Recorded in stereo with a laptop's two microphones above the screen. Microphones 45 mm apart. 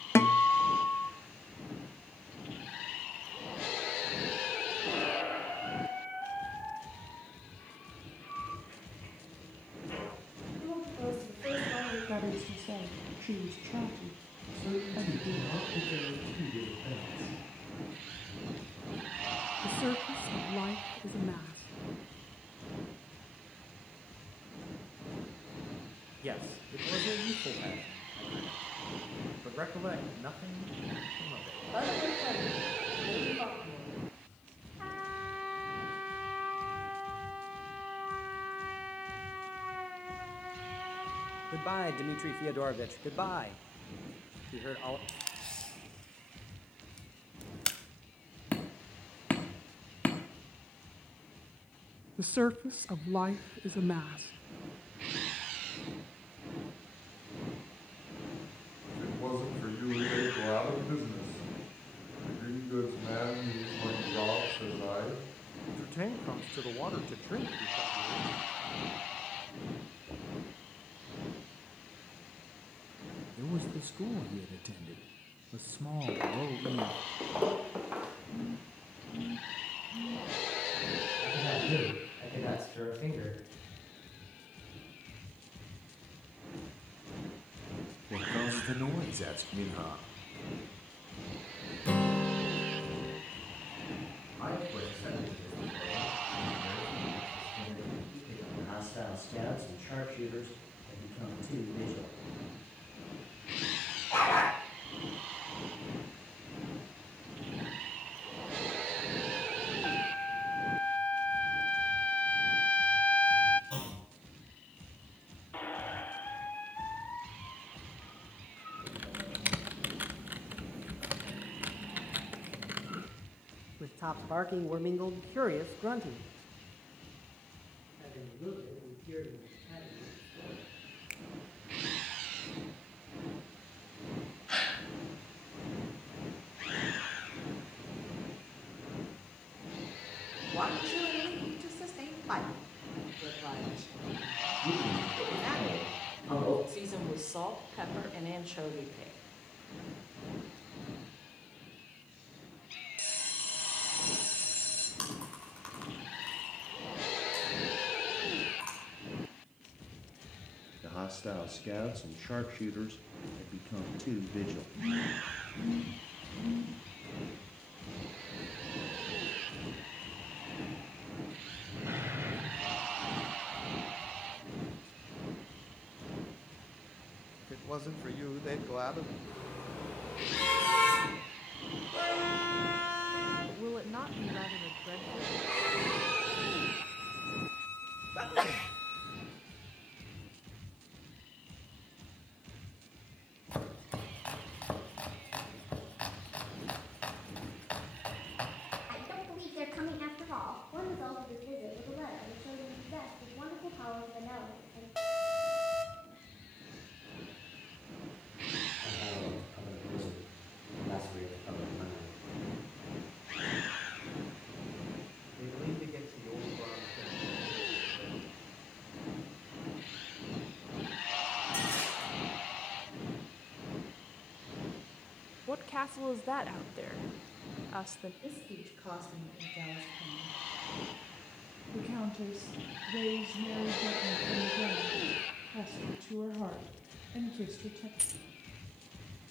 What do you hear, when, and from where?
0.1 s a guitar: 75° left (ahead or behind), 0.6 m
4.8 s a squeak: 80° left, 8 m
10.6 s a woman speaking: 20° left (ahead or behind), 5 m
12.1 s a woman speaking: 80° right, 1.3 m
14.5 s a man speaking: 60° left (ahead or behind), 6.5 m
19.6 s a woman speaking: 45° left (ahead or behind), 0.7 m
26.2 s a man speaking: 50° right (ahead or behind), 1.3 m
31.7 s a woman speaking: 25° right (ahead or behind), 4.5 m
34.8 s a trumpet: 20° right (ahead or behind), 1.7 m
41.5 s a man speaking: 75° left (ahead or behind), 0.6 m
45.1 s tape being pulled: 20° left (ahead or behind), 1.0 m
48.5 s hammering: 30° left (ahead or behind), 1.3 m
52.2 s a woman speaking: 35° right (ahead or behind), 0.5 m
58.9 s a man speaking: 60° left (ahead or behind), 5 m
65.8 s a man speaking: 55° left (ahead or behind), 1.0 m
70.1 s knocking: 15° right (ahead or behind), 1.5 m
73.4 s a man speaking: 45° right (ahead or behind), 0.6 m
76.1 s footsteps: 30° right (ahead or behind), 1.1 m; by 78.1 s 35° right (ahead or behind), 2 m
78.3 s a phone buzzing: 55° left (ahead or behind), 10 m
81.2 s a man speaking: 85° left, 7 m
88.1 s a man speaking: 60° right (ahead or behind), 1.3 m
91.8 s a guitar: 30° left (ahead or behind), 0.8 m
94.4 s a man speaking: 70° left (ahead or behind), 9 m
98.6 s a man speaking: 80° left, 7 m
104.1 s a dog barking: 70° left (ahead or behind), 10 m
109.8 s a trumpet: 35° left (ahead or behind), 0.6 m
113.7 s a clunk: 30° left (ahead or behind), 3.5 m
115.5 s a squeak: 45° left (ahead or behind), 0.7 m
118.9 s typing on a keyboard: 40° right (ahead or behind), 0.9 m
123.8 s a man speaking: 65° right (ahead or behind), 1.0 m
128.0 s a man speaking: 60° left (ahead or behind), 9 m
131.1 s a finger snap: 20° right (ahead or behind), 0.6 m
134.5 s a gasp: 10° left (ahead or behind), 1.7 m
140.5 s a woman speaking: 10° right (ahead or behind), 4 m
144.6 s a man speaking: 60° left (ahead or behind), 9 m
146.7 s a woman speaking: 15° right (ahead or behind), 2.5 m
153.0 s a bell: 45° left (ahead or behind), 1.6 m
155.0 s chewing: 30° left (ahead or behind), 4 m
160.8 s a man speaking: 10° left (ahead or behind), 1.3 m
164.7 s a phone buzzing: 80° left, 4 m
171.7 s a door slam: 70° right (ahead or behind), 2 m
177.4 s a man speaking: 15° left (ahead or behind), 0.7 m
179.2 s a car horn: 50° left (ahead or behind), 6 m
181.9 s a violin: 70° left (ahead or behind), 8.5 m
183.5 s a woman speaking: 40° right (ahead or behind), 0.6 m
185.5 s a violin: 55° left (ahead or behind), 7 m
188.2 s a sneeze: 10° left (ahead or behind), 0.6 m
193.5 s chopping: 30° left (ahead or behind), 1.2 m
198.9 s a woman speaking: 55° right (ahead or behind), 2.5 m
200.7 s a woman speaking: 80° left, 3 m
205.0 s an alarm: 10° right (ahead or behind), 1.6 m
208.8 s a man speaking: 20° left (ahead or behind), 4 m
215.4 s a man speaking: 45° right (ahead or behind), 3.5 m
221.5 s dishes clattering: 65° left (ahead or behind), 9.5 m
225.5 s a woman speaking: 20° left (ahead or behind), 0.6 m
228.2 s a woman speaking: 5° right (ahead or behind), 4.5 m
231.7 s a woman speaking: 20° right (ahead or behind), 1.3 m
238.0 s keys jangling: 10° right (ahead or behind), 0.5 m